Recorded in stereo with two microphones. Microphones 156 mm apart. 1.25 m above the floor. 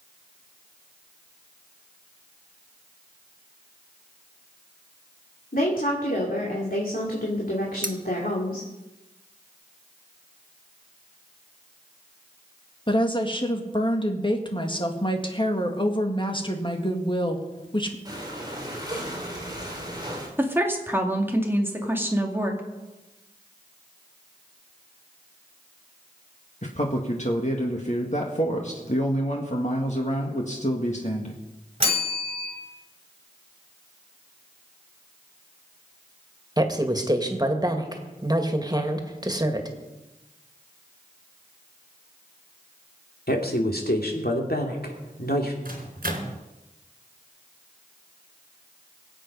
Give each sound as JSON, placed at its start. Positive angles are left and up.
{"t": 5.5, "sound": "a woman speaking", "side_deg": 65, "distance_m": 3.0}
{"t": 7.8, "sound": "cutlery clinking", "side_deg": -60, "distance_m": 1.6}
{"t": 12.9, "sound": "a woman speaking", "side_deg": 30, "distance_m": 1.9}
{"t": 18.1, "sound": "breathing", "side_deg": -25, "distance_m": 3.5}
{"t": 20.4, "sound": "a woman speaking", "side_deg": -15, "distance_m": 2.5}
{"t": 26.6, "sound": "a man speaking", "side_deg": 50, "distance_m": 1.8}
{"t": 31.8, "sound": "a bell", "side_deg": -40, "distance_m": 8.5}
{"t": 36.6, "sound": "a woman speaking", "side_deg": -25, "distance_m": 1.9}
{"t": 43.3, "sound": "a woman speaking", "side_deg": 80, "distance_m": 3.0}
{"t": 45.6, "sound": "a microwave", "side_deg": -70, "distance_m": 3.5}